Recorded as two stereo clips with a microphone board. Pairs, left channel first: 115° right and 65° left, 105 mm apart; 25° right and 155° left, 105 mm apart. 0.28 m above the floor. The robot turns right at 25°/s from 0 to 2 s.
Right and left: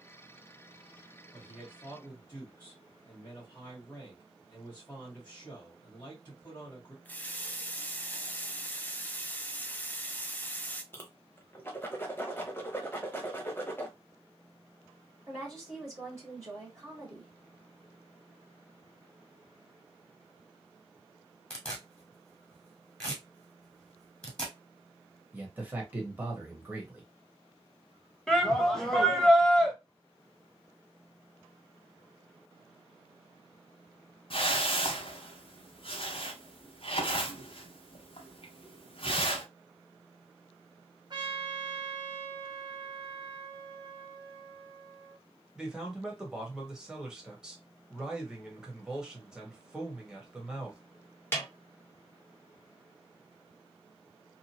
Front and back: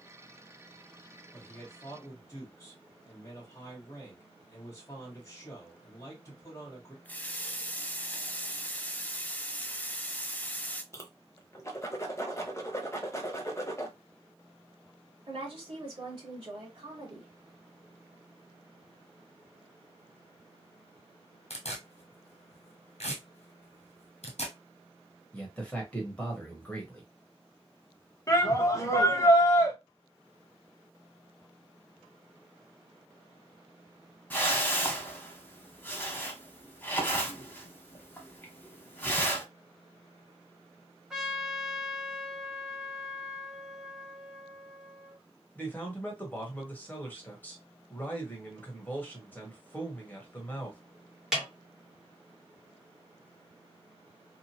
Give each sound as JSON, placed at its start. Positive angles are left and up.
{"t": 1.3, "sound": "a man speaking", "azimuth_deg": -80, "distance_m": 1.4}
{"t": 7.0, "sound": "a running tap", "azimuth_deg": -70, "distance_m": 0.6}
{"t": 10.9, "sound": "a whoosh", "azimuth_deg": -60, "distance_m": 0.9}
{"t": 15.3, "sound": "a woman speaking", "azimuth_deg": 125, "distance_m": 1.6}
{"t": 21.5, "sound": "tearing paper", "azimuth_deg": -35, "distance_m": 1.6}
{"t": 25.3, "sound": "a man speaking", "azimuth_deg": 30, "distance_m": 1.2}
{"t": 28.3, "sound": "a shout", "azimuth_deg": -30, "distance_m": 1.0}
{"t": 34.3, "sound": "a whoosh", "azimuth_deg": -95, "distance_m": 1.0}
{"t": 41.1, "sound": "a trumpet", "azimuth_deg": 75, "distance_m": 1.1}
{"t": 45.5, "sound": "a man speaking", "azimuth_deg": 0, "distance_m": 1.2}
{"t": 51.3, "sound": "a snare drum", "azimuth_deg": -125, "distance_m": 1.3}